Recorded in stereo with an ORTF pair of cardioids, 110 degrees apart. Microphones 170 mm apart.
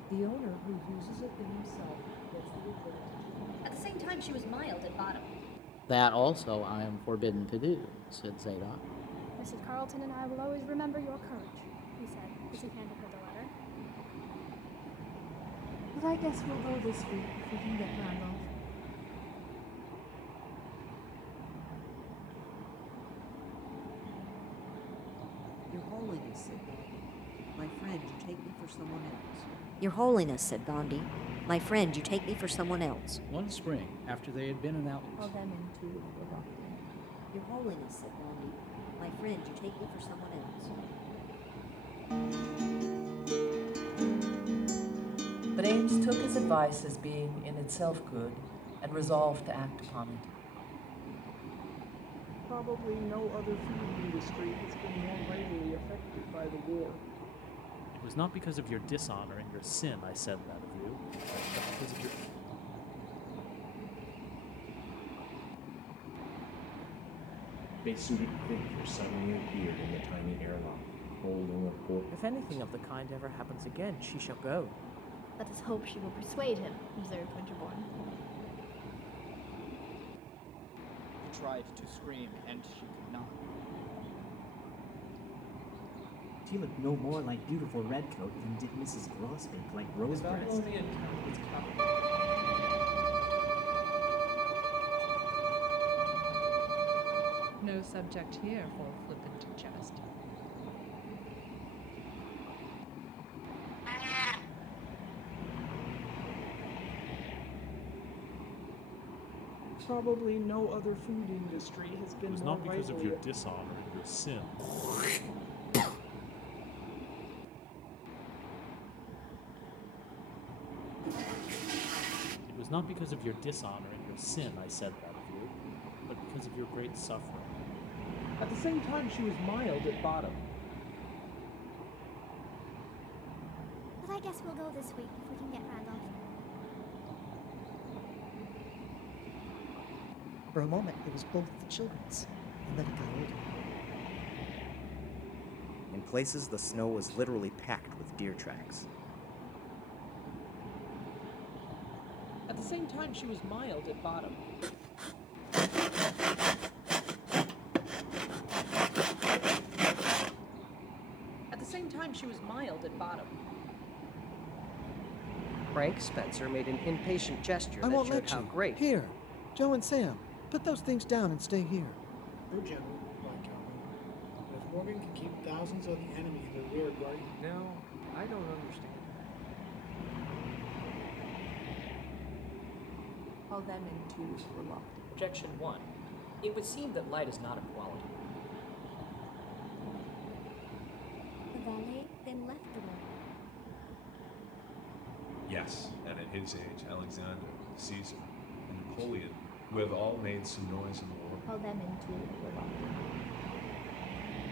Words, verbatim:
The owner who uses it himself gets the advantage. At the same time, she was mild at bottom. That also I am forbidden to do, said Zadok. Missus Carlton and I will always remember your courage, he said, as he handed her the letter. But I guess we'll go this week if we can get Randolph. Your Holiness, said Bondi. My friend, you take me for someone else. Your Holiness, said Bondi. My friend, you take me for someone else. One spring, after they had been in Outlet. Call them in too, for Doctor. Your Holiness, said Bondi. My friend, you take me for someone else. But Ames took his advice as being in itself good and resolved to act upon it. Probably no other food industry has been more vitally affected by the war. It was not because of your dishonor and your sin I said that of you, but because of your... They suited quick for suddenly appeared in the tiny airlock, holding a port. If anything of the kind ever happens again, she shall go. Let us hope she will persuade him, observed Winterbourne. He tried to scream, and she could not. She looked no more like beautiful Redcoat than did Missus Grosbeak like Rosebreast. Only in its capital. No subject here for flippant jest. Probably no other food industry has been more vitally... It was not because of your dishonor and your sin. It was not because of your dishonor and your sin I said that of you, but because of your great suffering. At the same time, she was mild at bottom. But I guess we'll go this week if we can get Randolph. For a moment, it was both the children's, and then it got older. In places, the snow was literally packed with deer tracks. At the same time, she was mild at bottom. At the same time, she was mild at bottom. Frank Spencer made an impatient gesture I that won't showed let how you. Great. Here, Joe and Sam, put those things down and stay here. No, General, replied Calvin. But if Morgan can keep thousands of the enemy in the rear guard... Now, I don't understand. Call them in twos for locked. Objection one. It would seem that light is not a quality. The valet then left the room. Yes, and at his age, Alexander, Caesar, and Napoleon, who have all made some noise in the war. Call them in twos for locked.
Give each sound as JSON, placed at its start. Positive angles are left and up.
{"t": 0.1, "sound": "a woman speaking", "azimuth_deg": 60, "distance_m": 0.6}
{"t": 3.6, "sound": "a woman speaking", "azimuth_deg": 70, "distance_m": 3.0}
{"t": 5.9, "sound": "a man speaking", "azimuth_deg": 30, "distance_m": 0.7}
{"t": 9.4, "sound": "a woman speaking", "azimuth_deg": -20, "distance_m": 0.9}
{"t": 15.9, "sound": "a woman speaking", "azimuth_deg": 10, "distance_m": 1.3}
{"t": 25.7, "sound": "a woman speaking", "azimuth_deg": 0, "distance_m": 1.4}
{"t": 29.8, "sound": "a woman speaking", "azimuth_deg": 0, "distance_m": 0.5}
{"t": 33.3, "sound": "a man speaking", "azimuth_deg": 0, "distance_m": 1.0}
{"t": 35.2, "sound": "a woman speaking", "azimuth_deg": -30, "distance_m": 1.1}
{"t": 37.3, "sound": "a woman speaking", "azimuth_deg": 65, "distance_m": 1.4}
{"t": 42.1, "sound": "a guitar", "azimuth_deg": -5, "distance_m": 1.9}
{"t": 45.6, "sound": "a woman speaking", "azimuth_deg": -15, "distance_m": 2.5}
{"t": 52.5, "sound": "a woman speaking", "azimuth_deg": -20, "distance_m": 0.9}
{"t": 57.9, "sound": "a man speaking", "azimuth_deg": 65, "distance_m": 0.6}
{"t": 61.1, "sound": "a sliding door", "azimuth_deg": 55, "distance_m": 1.9}
{"t": 67.8, "sound": "a man speaking", "azimuth_deg": 55, "distance_m": 1.7}
{"t": 72.1, "sound": "a woman speaking", "azimuth_deg": -15, "distance_m": 0.7}
{"t": 75.4, "sound": "a woman speaking", "azimuth_deg": 5, "distance_m": 1.3}
{"t": 81.2, "sound": "a man speaking", "azimuth_deg": -35, "distance_m": 1.2}
{"t": 86.5, "sound": "a man speaking", "azimuth_deg": 15, "distance_m": 1.6}
{"t": 90.1, "sound": "a woman speaking", "azimuth_deg": 70, "distance_m": 3.0}
{"t": 91.8, "sound": "a violin", "azimuth_deg": -20, "distance_m": 2.5}
{"t": 97.6, "sound": "a woman speaking", "azimuth_deg": -70, "distance_m": 1.1}
{"t": 103.9, "sound": "a cat meowing", "azimuth_deg": 10, "distance_m": 1.4}
{"t": 109.9, "sound": "a woman speaking", "azimuth_deg": 40, "distance_m": 1.6}
{"t": 112.2, "sound": "a man speaking", "azimuth_deg": 45, "distance_m": 0.8}
{"t": 114.6, "sound": "throat clearing", "azimuth_deg": 55, "distance_m": 1.2}
{"t": 121.0, "sound": "a toilet flushing", "azimuth_deg": -55, "distance_m": 0.8}
{"t": 122.5, "sound": "a man speaking", "azimuth_deg": 40, "distance_m": 1.3}
{"t": 128.4, "sound": "a woman speaking", "azimuth_deg": 35, "distance_m": 0.8}
{"t": 134.0, "sound": "a woman speaking", "azimuth_deg": 0, "distance_m": 0.9}
{"t": 140.6, "sound": "a man speaking", "azimuth_deg": 70, "distance_m": 0.6}
{"t": 145.9, "sound": "a man speaking", "azimuth_deg": 15, "distance_m": 0.7}
{"t": 152.5, "sound": "a woman speaking", "azimuth_deg": 35, "distance_m": 0.8}
{"t": 154.6, "sound": "sawing", "azimuth_deg": -5, "distance_m": 0.8}
{"t": 161.5, "sound": "a woman speaking", "azimuth_deg": 0, "distance_m": 2.0}
{"t": 165.8, "sound": "a man speaking", "azimuth_deg": 5, "distance_m": 0.9}
{"t": 167.8, "sound": "a man speaking", "azimuth_deg": 35, "distance_m": 0.5}
{"t": 172.5, "sound": "a man speaking", "azimuth_deg": 60, "distance_m": 2.5}
{"t": 177.4, "sound": "a man speaking", "azimuth_deg": -65, "distance_m": 1.5}
{"t": 183.5, "sound": "a woman speaking", "azimuth_deg": -20, "distance_m": 2.5}
{"t": 185.1, "sound": "a man speaking", "azimuth_deg": 30, "distance_m": 2.0}
{"t": 191.5, "sound": "a woman speaking", "azimuth_deg": 50, "distance_m": 1.2}
{"t": 195.5, "sound": "a man speaking", "azimuth_deg": 70, "distance_m": 3.0}
{"t": 201.5, "sound": "a woman speaking", "azimuth_deg": 5, "distance_m": 1.1}